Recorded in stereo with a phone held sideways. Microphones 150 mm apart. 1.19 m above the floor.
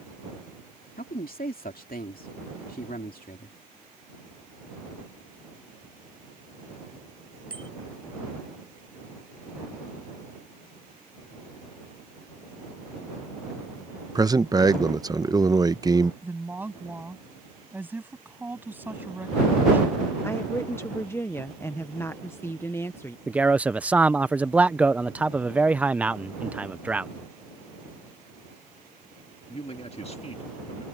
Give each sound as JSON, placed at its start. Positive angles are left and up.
{"t": 1.0, "sound": "a man speaking", "side_deg": 75}
{"t": 7.5, "sound": "a bicycle bell", "side_deg": 70}
{"t": 14.2, "sound": "a man speaking", "side_deg": -25}
{"t": 16.2, "sound": "a woman speaking", "side_deg": -15}
{"t": 20.2, "sound": "a woman speaking", "side_deg": 15}
{"t": 23.3, "sound": "a man speaking", "side_deg": -10}
{"t": 29.5, "sound": "a man speaking", "side_deg": 45}